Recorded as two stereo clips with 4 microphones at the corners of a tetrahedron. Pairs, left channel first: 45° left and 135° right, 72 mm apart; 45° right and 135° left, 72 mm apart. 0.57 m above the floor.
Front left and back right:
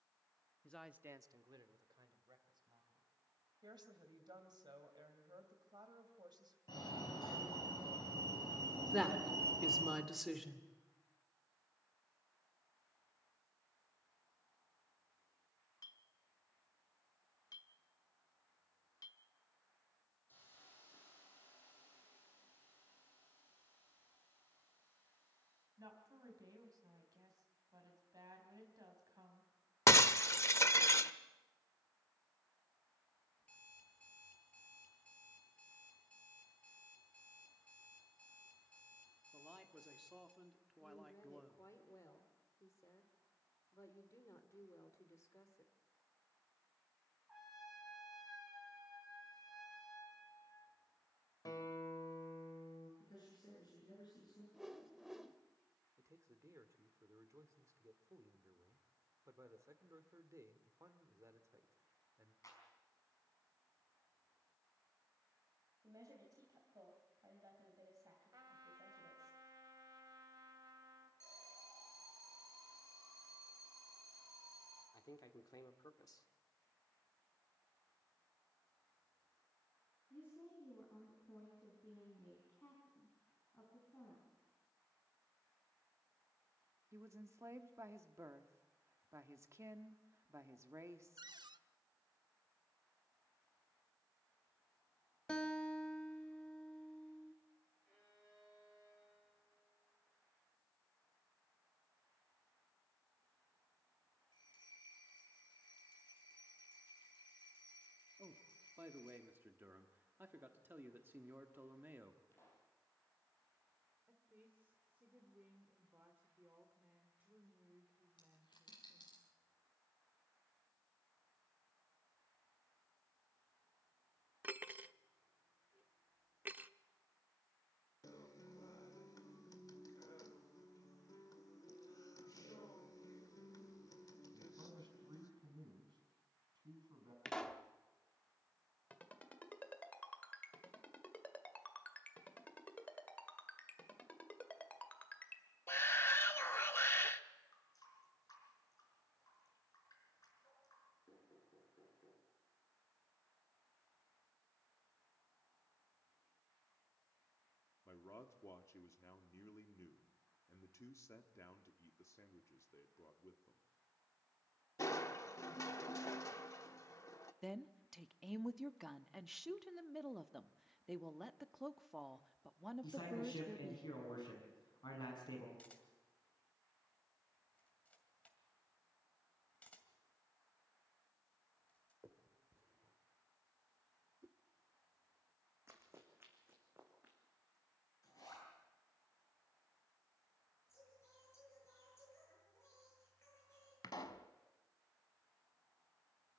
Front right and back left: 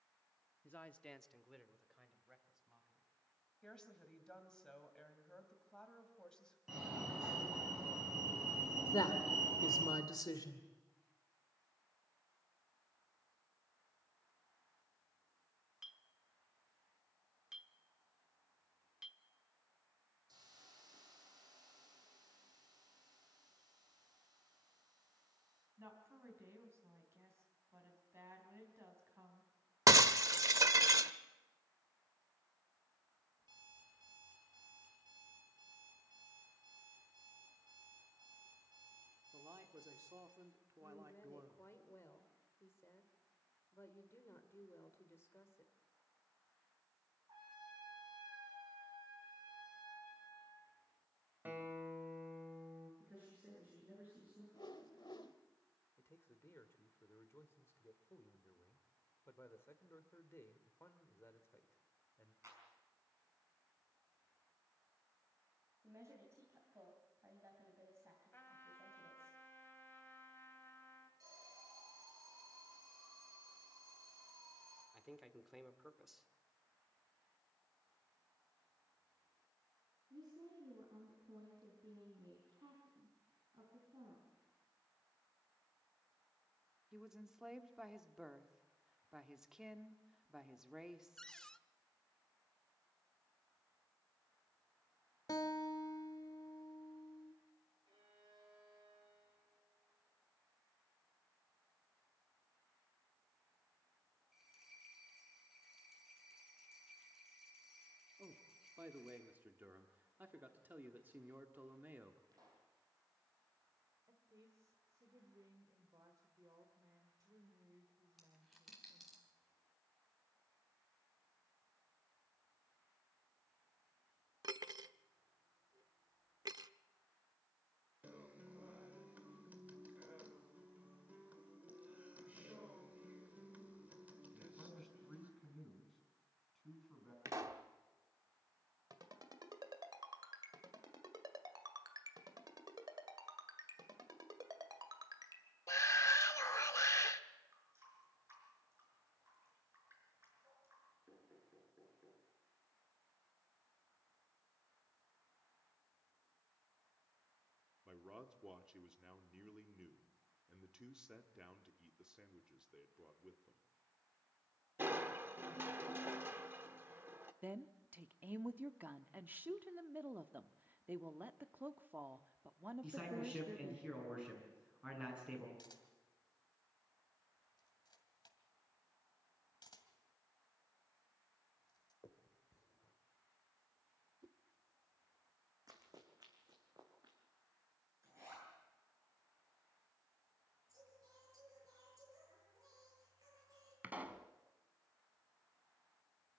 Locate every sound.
0.6 s a man speaking: straight ahead, 0.6 m; by 3.1 s 145° right, 3.5 m
3.6 s a woman speaking: 125° right, 3 m
6.7 s a fire alarm: 55° left, 6.5 m
8.9 s a woman speaking: 50° right, 2 m
15.8 s a clink: 55° left, 0.8 m
20.3 s a hiss: 110° left, 5 m
25.8 s a woman speaking: 170° right, 4 m
29.9 s breaking glass: 95° left, 0.7 m
33.4 s an alarm clock: 120° left, 6.5 m
39.3 s a man speaking: 135° left, 1.4 m
40.8 s a woman speaking: 5° left, 2 m
47.3 s a trumpet: 135° left, 6 m
51.5 s a guitar: 75° left, 2.5 m
53.0 s a man speaking: 70° left, 8.5 m
54.5 s a whoosh: 50° right, 1.3 m
56.0 s a man speaking: 95° right, 1.7 m
62.4 s a clap: 90° left, 5 m
65.8 s a woman speaking: 175° right, 3 m
68.3 s a trumpet: 105° right, 2 m
71.2 s an alarm: 100° left, 8.5 m
74.9 s a man speaking: 50° left, 1.5 m
80.1 s a woman speaking: 105° left, 4.5 m
86.9 s a woman speaking: 145° right, 1.2 m
91.2 s a cupboard door: 125° right, 0.6 m
95.3 s a guitar: 30° right, 1.4 m
97.8 s a violin: 125° left, 9 m
104.3 s a bell: 50° left, 3.5 m
108.2 s a man speaking: straight behind, 1.2 m
112.3 s a pop: 100° left, 5.5 m
114.1 s a woman speaking: 165° left, 2 m
118.2 s a dropped coin: 45° left, 4 m
124.4 s cutlery clinking: 160° left, 0.5 m
128.0 s a guitar: 70° left, 1.8 m
134.3 s a man speaking: 130° right, 4.5 m
137.2 s a pop: 125° left, 1.1 m
138.9 s a ringtone: 115° left, 1.7 m
145.7 s a shout: 5° right, 1.0 m
147.3 s a running tap: 80° left, 5.5 m
151.1 s knocking: 75° left, 8 m
157.8 s a man speaking: 65° left, 1.2 m
164.8 s crushing: 80° left, 0.9 m
167.4 s a woman speaking: 140° left, 0.6 m
172.8 s a man speaking: 60° left, 7.5 m
175.6 s a camera shutter: 25° right, 2 m
182.0 s a finger snap: 80° right, 1.3 m
184.2 s a whoosh: 170° left, 0.7 m
185.7 s running footsteps: 175° left, 2.5 m; by 187.2 s 160° left, 3.5 m
188.0 s a zipper: 85° left, 9 m
190.7 s singing: 100° left, 9 m
193.8 s a pop: 70° left, 1.0 m